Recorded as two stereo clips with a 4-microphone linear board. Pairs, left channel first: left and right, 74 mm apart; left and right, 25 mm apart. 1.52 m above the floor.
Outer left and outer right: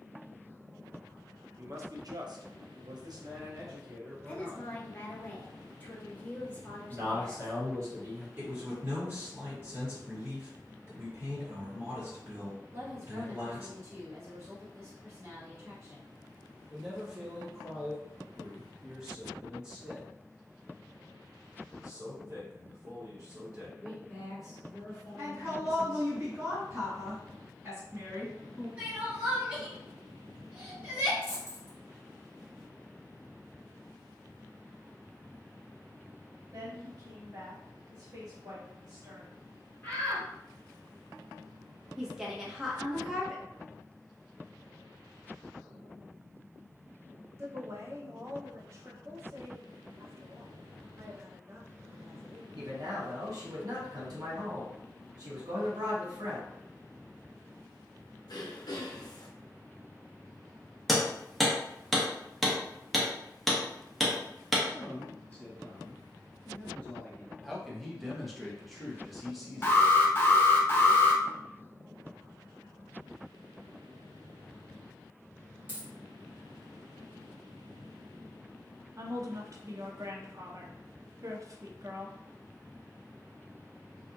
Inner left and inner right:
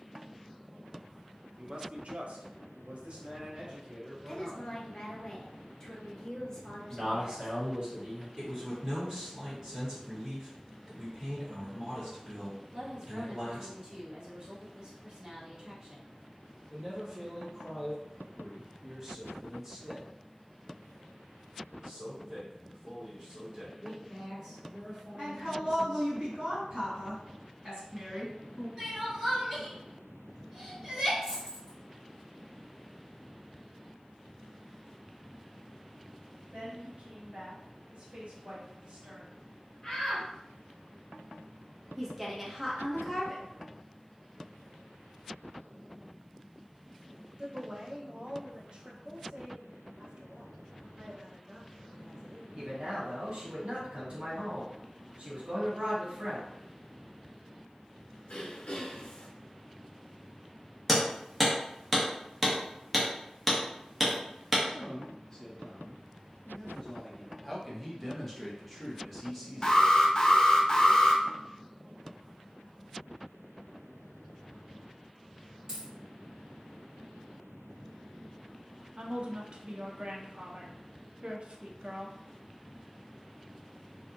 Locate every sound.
1.6 s a man speaking: 35° right (ahead or behind), 0.6 m; by 4.7 s 45° right (ahead or behind), 1.4 m
4.2 s a woman speaking: 20° left (ahead or behind), 0.9 m
6.9 s a man speaking: 45° right (ahead or behind), 1.3 m
8.4 s a man speaking: 40° right (ahead or behind), 1.6 m
12.7 s a woman speaking: 45° right (ahead or behind), 1.3 m
16.7 s a man speaking: 10° right (ahead or behind), 0.6 m
21.7 s a man speaking: 40° right (ahead or behind), 1.7 m
23.8 s a woman speaking: 10° right (ahead or behind), 1.4 m
25.2 s a woman speaking: 35° right (ahead or behind), 1.8 m
28.8 s crying: 20° right (ahead or behind), 1.3 m
31.2 s a dropped coin: 35° right (ahead or behind), 1.6 m
36.5 s a woman speaking: 50° right (ahead or behind), 0.8 m
39.8 s a shout: 25° left (ahead or behind), 1.4 m
42.0 s a woman speaking: 10° right (ahead or behind), 0.9 m
47.4 s a woman speaking: 40° right (ahead or behind), 0.5 m
52.5 s a man speaking: 60° right (ahead or behind), 1.2 m
58.3 s throat clearing: 65° left (ahead or behind), 0.6 m
60.9 s hammering: centre (ahead or behind), 0.8 m
64.7 s a man speaking: 20° left (ahead or behind), 1.7 m
67.4 s a man speaking: centre (ahead or behind), 0.9 m
69.6 s an alarm: 30° left (ahead or behind), 0.5 m
75.7 s a dropped coin: 30° right (ahead or behind), 1.7 m
79.0 s a woman speaking: 50° right (ahead or behind), 0.5 m